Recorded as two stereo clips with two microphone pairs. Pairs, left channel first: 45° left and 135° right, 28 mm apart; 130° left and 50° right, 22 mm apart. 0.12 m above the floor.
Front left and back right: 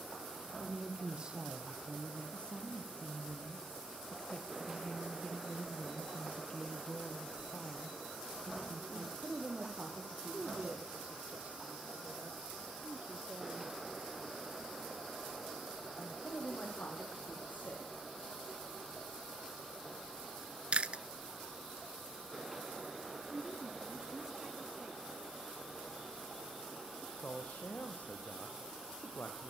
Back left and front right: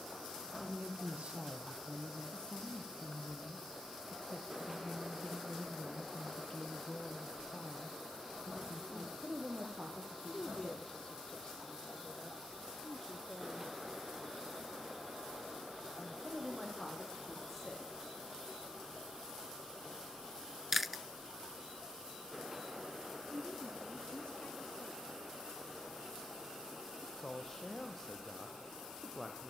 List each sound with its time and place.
0.6 s a woman speaking: 75° right, 5 m
2.3 s a woman speaking: 90° left, 3 m
8.9 s a man speaking: 70° right, 4 m
10.3 s a woman speaking: 170° right, 3.5 m
16.0 s a man speaking: 45° left, 9.5 m
20.7 s chewing: 125° right, 0.6 m
23.3 s a woman speaking: 155° left, 3 m
27.0 s a man speaking: 55° left, 4 m